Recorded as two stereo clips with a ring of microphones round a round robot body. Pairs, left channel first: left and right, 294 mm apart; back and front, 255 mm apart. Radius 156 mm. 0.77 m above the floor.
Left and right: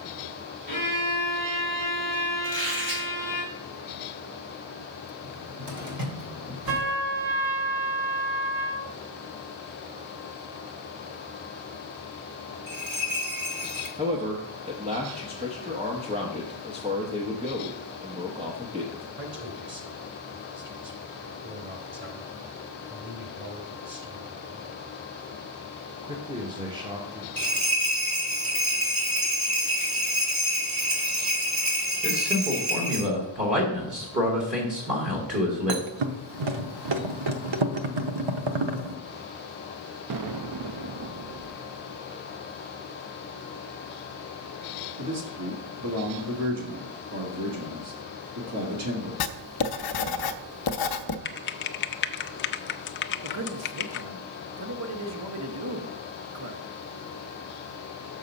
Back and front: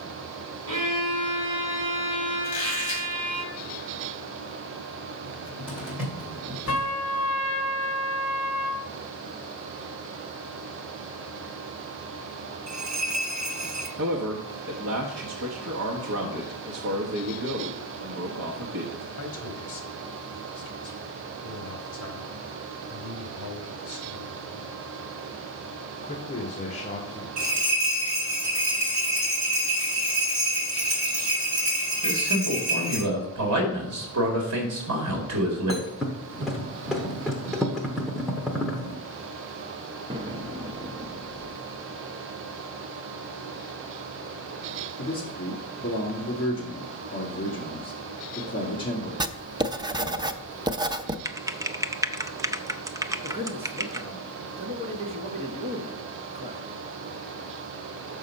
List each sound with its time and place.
0.7 s a violin: 35° right, 3.5 m
2.4 s a squeak: 95° right, 5 m
5.2 s a cupboard door: 85° right, 2.5 m
6.7 s a trumpet: 135° right, 0.6 m
12.7 s a bell: 35° right, 1.2 m
14.0 s a man speaking: 20° right, 1.0 m
19.2 s a man speaking: 145° right, 2.5 m
26.0 s a man speaking: 150° right, 1.1 m
27.4 s a bell: 25° right, 2.5 m
32.0 s a man speaking: 30° right, 2 m
35.7 s a thud: 90° right, 0.7 m
40.1 s an explosion: 70° right, 0.5 m
45.0 s a man speaking: 110° right, 1.8 m
49.2 s writing: 75° left, 0.6 m
51.2 s typing on a keyboard: 70° left, 0.6 m
53.2 s a man speaking: 65° right, 1.0 m